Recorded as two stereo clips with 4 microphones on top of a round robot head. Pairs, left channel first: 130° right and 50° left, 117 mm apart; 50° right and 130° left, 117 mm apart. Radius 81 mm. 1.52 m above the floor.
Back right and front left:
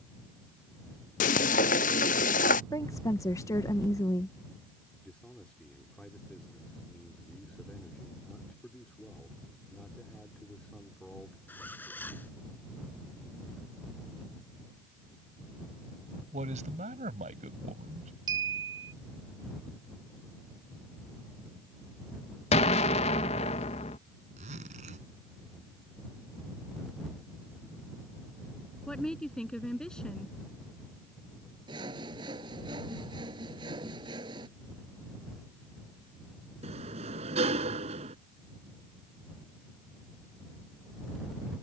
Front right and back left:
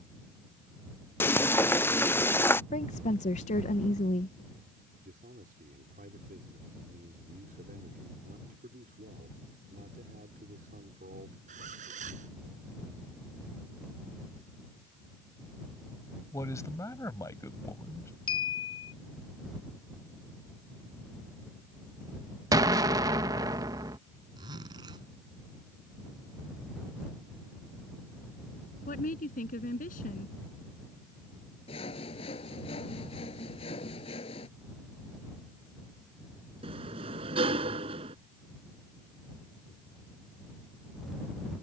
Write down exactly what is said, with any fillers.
Frank Spencer stirred uneasily. Dishonesty in private business means use of energy not to produce wealth, not to add to the sun for all. What is the matter, my good woman? What made you think of ambition?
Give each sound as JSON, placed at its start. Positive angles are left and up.
{"t": 1.2, "sound": "frying", "azimuth_deg": -120}
{"t": 2.7, "sound": "a woman speaking", "azimuth_deg": -65}
{"t": 5.0, "sound": "a man speaking", "azimuth_deg": 145}
{"t": 11.5, "sound": "a zipper", "azimuth_deg": 155}
{"t": 16.3, "sound": "a man speaking", "azimuth_deg": 20}
{"t": 18.3, "sound": "a clink", "azimuth_deg": -5}
{"t": 22.5, "sound": "an explosion", "azimuth_deg": -170}
{"t": 24.4, "sound": "a zipper", "azimuth_deg": 75}
{"t": 28.9, "sound": "a woman speaking", "azimuth_deg": -45}
{"t": 31.7, "sound": "sawing", "azimuth_deg": -5}
{"t": 36.6, "sound": "a sliding door", "azimuth_deg": 85}